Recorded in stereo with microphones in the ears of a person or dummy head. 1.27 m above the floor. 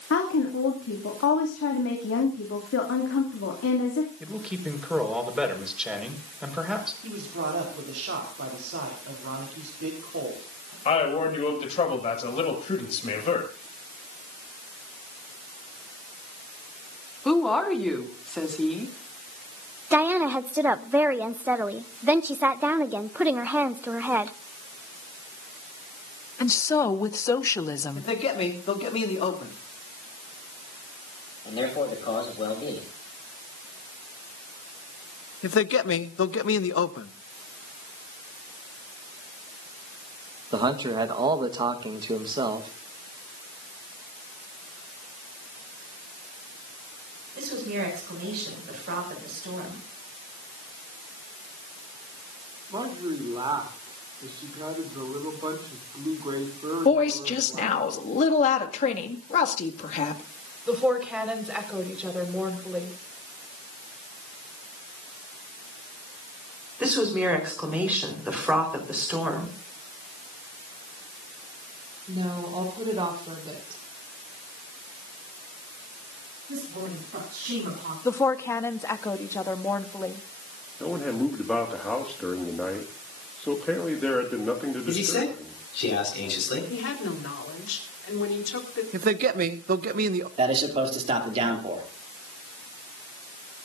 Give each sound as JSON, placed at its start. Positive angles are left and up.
{"t": 0.1, "sound": "a woman speaking", "side_deg": 75, "distance_m": 2.5}
{"t": 4.2, "sound": "a man speaking", "side_deg": -5, "distance_m": 5.0}
{"t": 7.0, "sound": "a man speaking", "side_deg": -70, "distance_m": 4.0}
{"t": 10.8, "sound": "a man speaking", "side_deg": 40, "distance_m": 6.0}
{"t": 17.2, "sound": "a woman speaking", "side_deg": 5, "distance_m": 2.5}
{"t": 19.9, "sound": "a woman speaking", "side_deg": -10, "distance_m": 0.6}
{"t": 26.4, "sound": "a woman speaking", "side_deg": 20, "distance_m": 0.7}
{"t": 27.9, "sound": "a man speaking", "side_deg": 35, "distance_m": 2.5}
{"t": 31.4, "sound": "a man speaking", "side_deg": 30, "distance_m": 6.0}
{"t": 35.4, "sound": "a man speaking", "side_deg": 70, "distance_m": 1.0}
{"t": 40.5, "sound": "a man speaking", "side_deg": -25, "distance_m": 1.3}
{"t": 47.4, "sound": "a woman speaking", "side_deg": -55, "distance_m": 6.0}
{"t": 52.7, "sound": "a man speaking", "side_deg": -25, "distance_m": 3.0}
{"t": 56.9, "sound": "a woman speaking", "side_deg": 45, "distance_m": 2.0}
{"t": 60.7, "sound": "a woman speaking", "side_deg": -5, "distance_m": 4.5}
{"t": 66.8, "sound": "a woman speaking", "side_deg": -5, "distance_m": 4.0}
{"t": 72.1, "sound": "a woman speaking", "side_deg": -30, "distance_m": 4.5}
{"t": 76.5, "sound": "a woman speaking", "side_deg": -55, "distance_m": 9.5}
{"t": 78.0, "sound": "a woman speaking", "side_deg": 15, "distance_m": 1.1}
{"t": 80.8, "sound": "a man speaking", "side_deg": 5, "distance_m": 1.8}
{"t": 84.9, "sound": "a man speaking", "side_deg": 70, "distance_m": 4.5}
{"t": 86.7, "sound": "a woman speaking", "side_deg": 75, "distance_m": 4.0}
{"t": 88.9, "sound": "a man speaking", "side_deg": -50, "distance_m": 0.8}
{"t": 90.4, "sound": "a man speaking", "side_deg": -35, "distance_m": 2.5}